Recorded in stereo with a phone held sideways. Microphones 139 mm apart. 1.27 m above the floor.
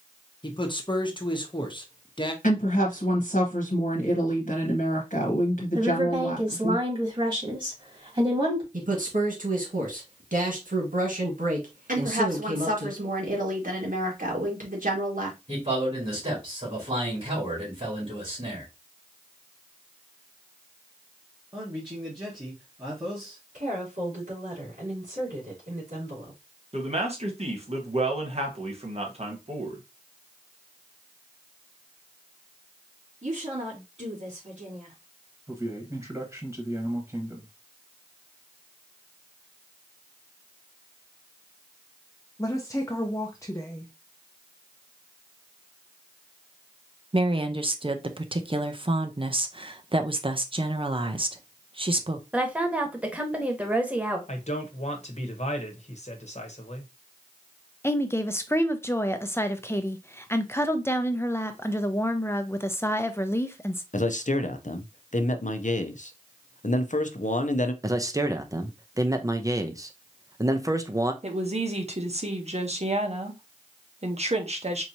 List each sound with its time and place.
0.4 s a man speaking: 35° left (ahead or behind), 0.9 m
2.4 s a woman speaking: 75° left (ahead or behind), 1.1 m
5.8 s a woman speaking: 35° right (ahead or behind), 2.5 m
8.7 s a man speaking: 75° right (ahead or behind), 1.6 m
11.9 s a woman speaking: 80° right, 1.8 m
15.5 s a man speaking: 40° right (ahead or behind), 3 m
21.5 s a man speaking: 30° right (ahead or behind), 1.4 m
23.5 s a woman speaking: 75° right (ahead or behind), 3 m
26.7 s a man speaking: 50° right (ahead or behind), 1.2 m
33.2 s a woman speaking: 50° right (ahead or behind), 2.5 m
35.5 s a man speaking: 20° right (ahead or behind), 1.1 m
42.4 s a woman speaking: 20° left (ahead or behind), 0.7 m
47.1 s a woman speaking: 40° right (ahead or behind), 0.6 m
52.3 s a woman speaking: 10° right (ahead or behind), 1.1 m
54.3 s a man speaking: 55° left (ahead or behind), 1.0 m
57.8 s a woman speaking: 20° left (ahead or behind), 0.6 m
63.9 s a man speaking: 65° left (ahead or behind), 0.6 m
67.8 s a man speaking: 25° right (ahead or behind), 0.6 m
71.2 s a woman speaking: 50° right (ahead or behind), 0.9 m